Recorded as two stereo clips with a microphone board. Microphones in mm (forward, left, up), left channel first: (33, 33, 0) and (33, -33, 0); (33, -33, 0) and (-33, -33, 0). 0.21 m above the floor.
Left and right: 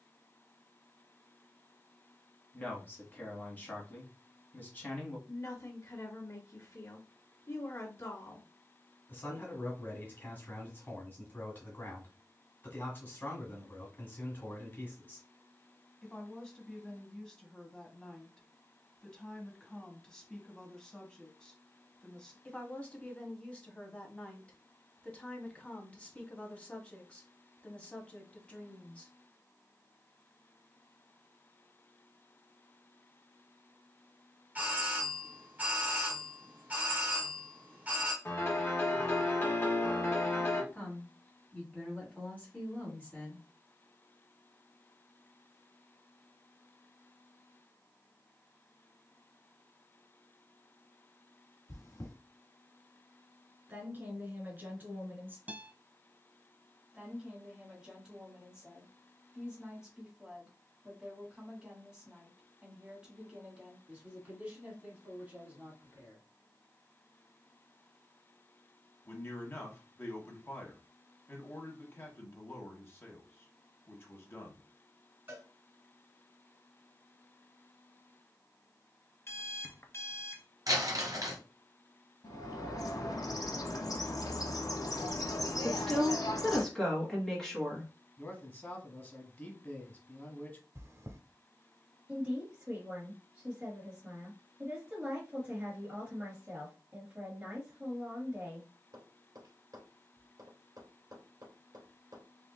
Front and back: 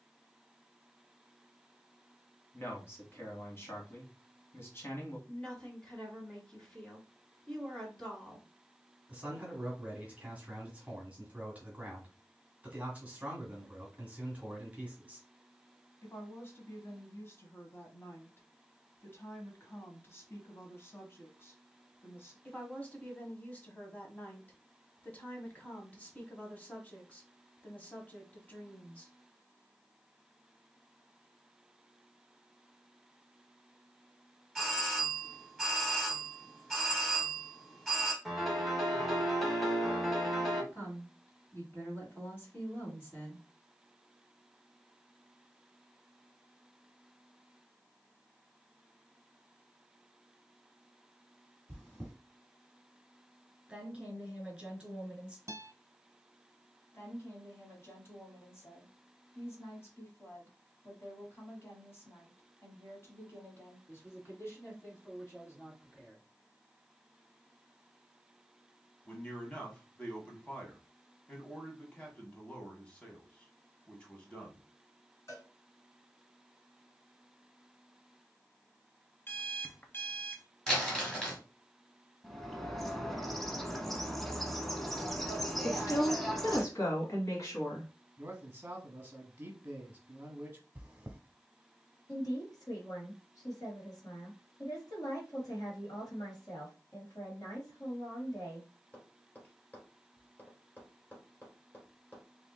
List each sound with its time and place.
2.5 s a man speaking: 35° left, 1.4 m
5.3 s a woman speaking: 75° left, 1.5 m
9.1 s a man speaking: 125° left, 1.7 m
16.0 s a woman speaking: 15° left, 1.1 m
22.4 s a woman speaking: 40° left, 1.0 m
34.5 s a doorbell: 100° right, 1.4 m
38.2 s a piano: 95° left, 1.2 m
40.7 s a woman speaking: 35° left, 2 m
51.7 s chewing: 65° left, 2 m
53.7 s a woman speaking: 110° right, 1.7 m
55.5 s a guitar: 155° right, 0.6 m
56.9 s a woman speaking: 15° right, 1.7 m
63.9 s a man speaking: 30° right, 2 m
69.0 s a man speaking: 60° left, 1.3 m
75.3 s a cowbell: 30° right, 2.5 m
79.3 s an alarm clock: 45° left, 0.6 m
80.7 s crumpling: 80° right, 1.9 m
82.2 s a bird: 85° left, 0.7 m
85.6 s a woman speaking: 10° left, 1.4 m
88.2 s a man speaking: 130° left, 1.4 m
90.8 s chewing: 115° right, 0.7 m
92.1 s a woman speaking: 25° right, 2 m
98.9 s tapping: 65° right, 1.8 m